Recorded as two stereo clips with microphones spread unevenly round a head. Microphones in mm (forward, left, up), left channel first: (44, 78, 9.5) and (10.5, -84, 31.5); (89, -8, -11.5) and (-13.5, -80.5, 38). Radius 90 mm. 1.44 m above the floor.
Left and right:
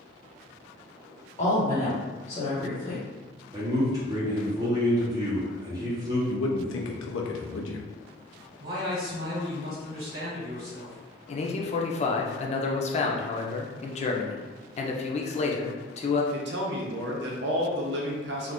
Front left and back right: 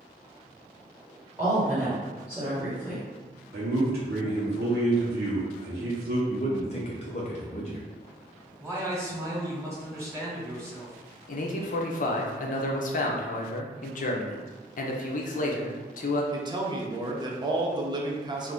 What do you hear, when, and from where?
1.4 s a woman speaking: 130° left, 1.5 m
3.5 s a man speaking: 175° right, 0.9 m
6.3 s a man speaking: 90° left, 0.6 m
8.6 s a man speaking: 65° right, 1.0 m
11.3 s a man speaking: 25° left, 0.6 m
16.3 s a man speaking: 105° right, 0.6 m